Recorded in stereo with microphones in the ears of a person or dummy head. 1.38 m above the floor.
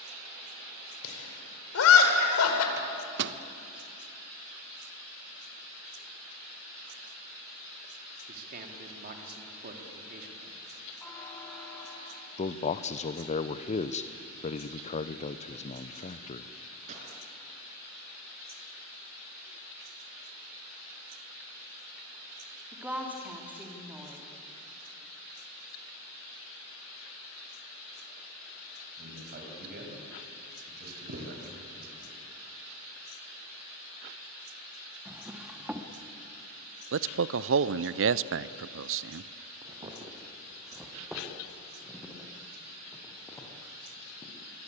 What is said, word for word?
Those boxes over there were his, ready to be carted out to his manufacturer. The glass caps ignored. Let's poke a hole in your gas bag, proposed Sam.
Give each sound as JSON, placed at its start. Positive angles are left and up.
{"t": 1.0, "sound": "laughter", "side_deg": 80, "distance_m": 4.5}
{"t": 2.8, "sound": "a microwave", "side_deg": -60, "distance_m": 1.0}
{"t": 8.3, "sound": "a man speaking", "side_deg": -50, "distance_m": 3.5}
{"t": 11.0, "sound": "a buzzer", "side_deg": 10, "distance_m": 5.0}
{"t": 12.4, "sound": "a man speaking", "side_deg": 30, "distance_m": 1.0}
{"t": 16.9, "sound": "a gunshot", "side_deg": -35, "distance_m": 4.5}
{"t": 22.7, "sound": "a woman speaking", "side_deg": -10, "distance_m": 3.0}
{"t": 29.0, "sound": "a man speaking", "side_deg": -50, "distance_m": 7.0}
{"t": 31.1, "sound": "a thud", "side_deg": -45, "distance_m": 6.0}
{"t": 35.0, "sound": "a drawer", "side_deg": -5, "distance_m": 1.1}
{"t": 36.9, "sound": "a man speaking", "side_deg": -55, "distance_m": 0.5}
{"t": 39.6, "sound": "footsteps", "side_deg": -30, "distance_m": 3.0}